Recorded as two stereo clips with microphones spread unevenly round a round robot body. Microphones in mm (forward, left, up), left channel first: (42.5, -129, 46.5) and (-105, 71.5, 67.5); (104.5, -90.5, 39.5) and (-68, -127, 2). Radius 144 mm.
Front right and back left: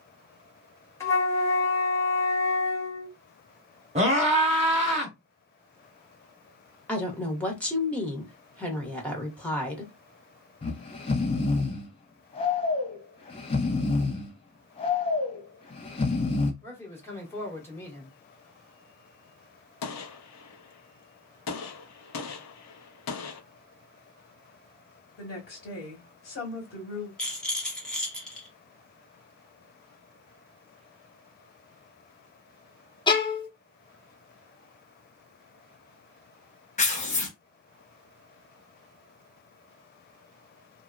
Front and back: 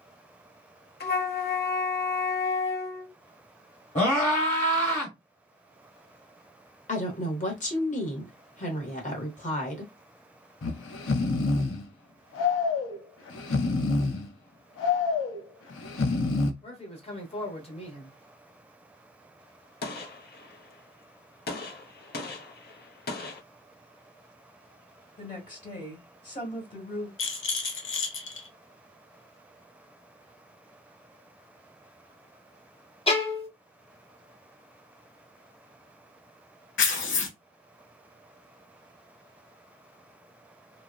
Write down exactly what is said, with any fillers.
Ah! I don't know what you mean, Henrietta replied. Murphy was coming forward to meet him. The next day, some of the room...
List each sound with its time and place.
1.0 s a flute: 15° left, 0.9 m
4.0 s a scream: 65° left, 1.5 m
6.9 s a woman speaking: 15° left, 1.0 m
10.6 s snoring: 15° left, 0.5 m
16.6 s a man speaking: 5° right, 1.2 m
19.8 s a gunshot: 25° right, 0.6 m
25.2 s a woman speaking: 30° right, 1.8 m
27.2 s a rattle: 35° left, 0.6 m
33.1 s a violin: 25° right, 1.0 m
36.8 s tearing paper: 15° left, 1.0 m